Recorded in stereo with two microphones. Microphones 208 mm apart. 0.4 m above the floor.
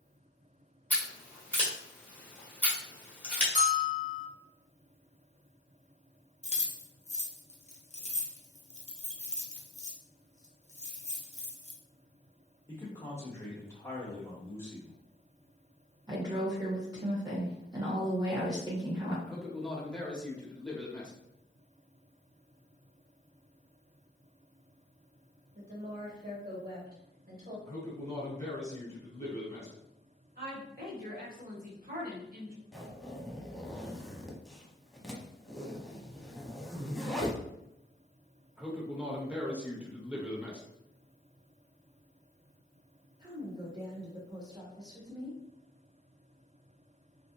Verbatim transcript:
He could concentrate entirely on Lucy. I drove here with Timothy, and all the way I was thinking how I hope it will not embarrass you to deliver the message. But the Lord Ferko wept and told I hope it will not embarrass you to deliver the message. I beg your excellency's pardon in I hope it will not embarrass you to deliver the message. Come and go down to the post office with me.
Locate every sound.
0.9 s scissors: 5° left (ahead or behind), 1.3 m
3.5 s a bell: 35° right (ahead or behind), 1.4 m
6.4 s keys jangling: 35° left (ahead or behind), 0.7 m
12.7 s a man speaking: 15° left (ahead or behind), 1.0 m
16.1 s a woman speaking: 20° right (ahead or behind), 1.2 m
19.3 s a man speaking: 5° left (ahead or behind), 1.0 m
25.6 s a woman speaking: 45° right (ahead or behind), 1.8 m
27.7 s a man speaking: 15° left (ahead or behind), 1.5 m
30.4 s a woman speaking: 50° right (ahead or behind), 1.4 m
32.7 s a zipper: centre (ahead or behind), 0.7 m
38.6 s a man speaking: 5° right (ahead or behind), 0.8 m
43.2 s a woman speaking: 20° right (ahead or behind), 1.0 m